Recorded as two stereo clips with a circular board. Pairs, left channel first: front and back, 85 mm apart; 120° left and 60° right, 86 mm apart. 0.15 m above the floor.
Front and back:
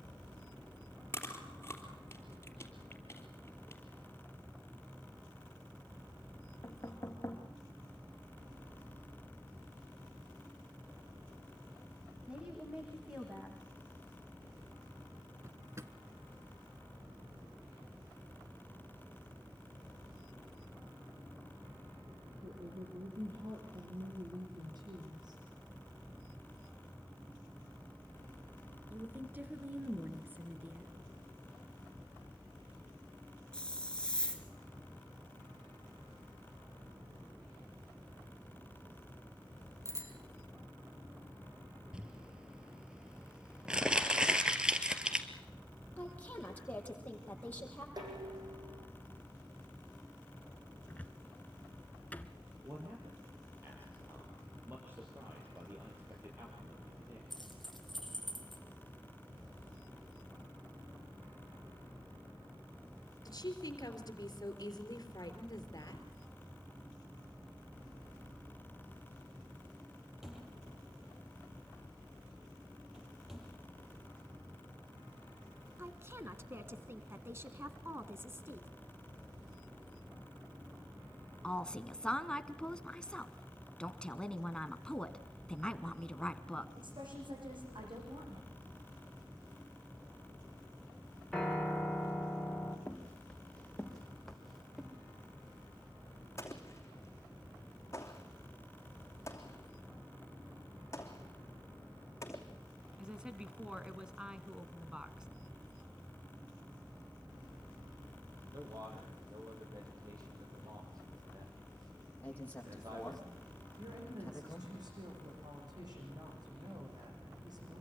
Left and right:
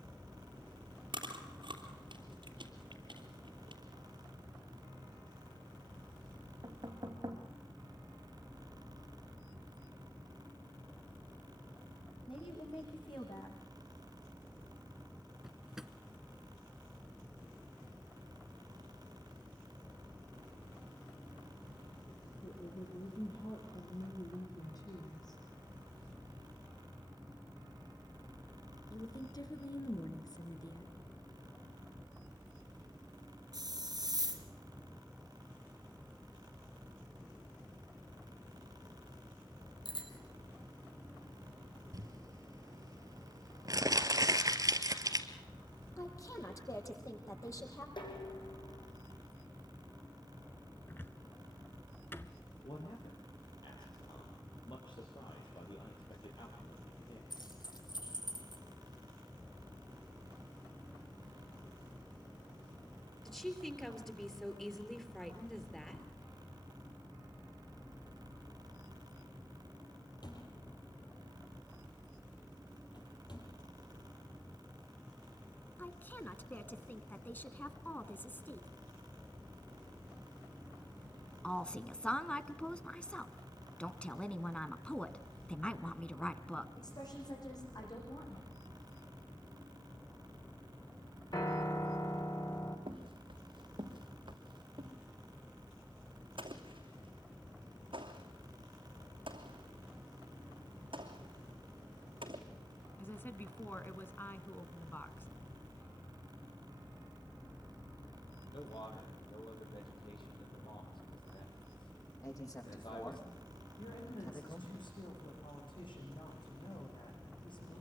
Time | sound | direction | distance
1.1 | chewing | 60° right | 3 m
6.6 | knocking | 45° right | 2.5 m
12.3 | a woman speaking | 100° left | 7.5 m
15.4 | a drawer | 140° right | 0.6 m
22.4 | a woman speaking | 150° left | 4 m
28.9 | a woman speaking | 120° left | 2.5 m
33.5 | a hiss | 75° right | 2 m
39.9 | a bicycle bell | 125° left | 3 m
41.9 | crumpling | 100° right | 1.6 m
46.0 | a woman speaking | 70° left | 5 m
48.0 | dishes clattering | 140° left | 4.5 m
50.9 | a cupboard door | 65° left | 0.9 m
52.6 | a man speaking | 115° left | 3 m
57.3 | keys jangling | 90° left | 4.5 m
63.2 | a woman speaking | 35° left | 3.5 m
70.2 | a cupboard door | 95° left | 5 m
75.8 | a woman speaking | 160° left | 1.1 m
81.4 | a woman speaking | 65° left | 1.1 m
86.8 | a woman speaking | 160° left | 9.5 m
91.3 | a piano | 85° left | 7 m
92.9 | footsteps | 75° right | 4 m
96.4 | an explosion | 55° right | 2.5 m
103.0 | a woman speaking | 115° left | 1.3 m
108.5 | a man speaking | 140° left | 6.5 m
112.2 | a man speaking | 70° left | 6 m
113.8 | a woman speaking | 140° left | 9.5 m